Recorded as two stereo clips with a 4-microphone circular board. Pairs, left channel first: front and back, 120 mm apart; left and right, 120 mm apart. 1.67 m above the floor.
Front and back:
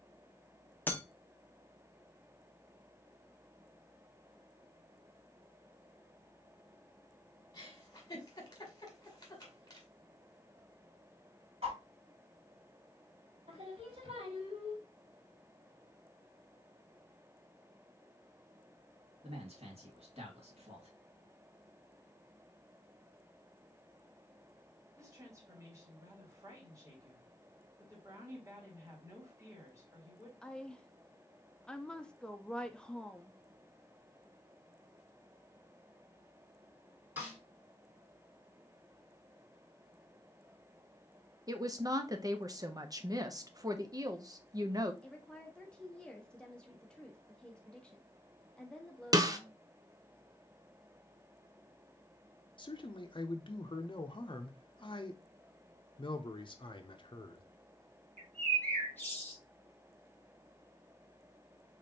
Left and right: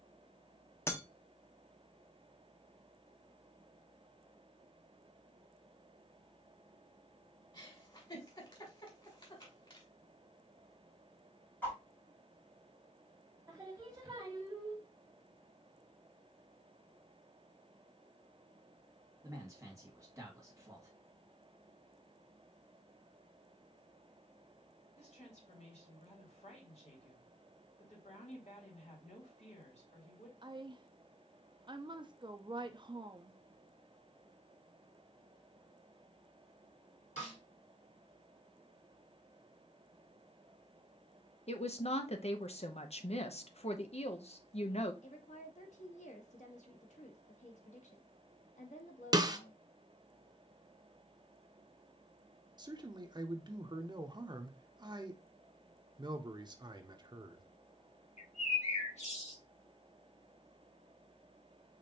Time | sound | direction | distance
0.9 | breaking glass | 50° left | 0.9 m
7.5 | a giggle | 50° left | 2 m
11.6 | a whoosh | 160° left | 2.5 m
13.5 | singing | 150° right | 2 m
19.2 | a man speaking | 150° right | 2 m
25.0 | a woman speaking | 115° left | 3 m
30.4 | a woman speaking | 80° right | 0.5 m
37.2 | a snare drum | 105° left | 4 m
41.5 | a woman speaking | 120° left | 0.8 m
45.0 | a woman speaking | 80° left | 1.4 m
49.1 | a snare drum | 135° right | 0.6 m
52.6 | a man speaking | 40° right | 0.6 m
58.2 | a bird | 70° left | 2.0 m